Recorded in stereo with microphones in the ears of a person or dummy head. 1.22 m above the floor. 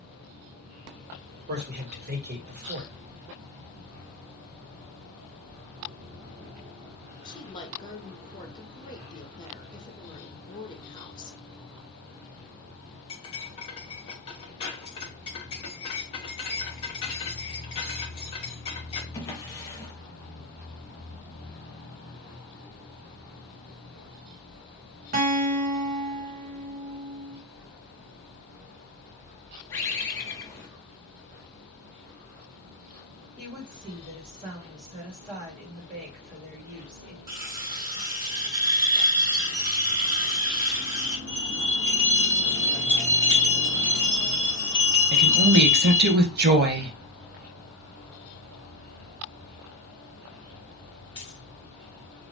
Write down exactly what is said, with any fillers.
Of course, we have to vacate the fort. Something like Garden Fort a great deal better if it were a boarding house. You would see that if some was set aside in the bank for their use in I can only accept it with joy.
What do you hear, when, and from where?
1.5 s a man speaking: 45° right (ahead or behind), 1.2 m
7.2 s a woman speaking: 25° left (ahead or behind), 0.6 m
13.1 s cutlery clinking: 35° left (ahead or behind), 1.0 m
19.1 s a drawer: 25° left (ahead or behind), 0.9 m
25.1 s a guitar: 40° right (ahead or behind), 1.1 m
29.7 s a bird: 15° left (ahead or behind), 0.7 m
33.4 s a woman speaking: 15° right (ahead or behind), 1.5 m
37.3 s cutlery clinking: 20° right (ahead or behind), 0.8 m
41.3 s a bell: 20° left (ahead or behind), 1.6 m
45.1 s a woman speaking: 55° right (ahead or behind), 1.0 m
51.1 s a dropped coin: 25° left (ahead or behind), 1.7 m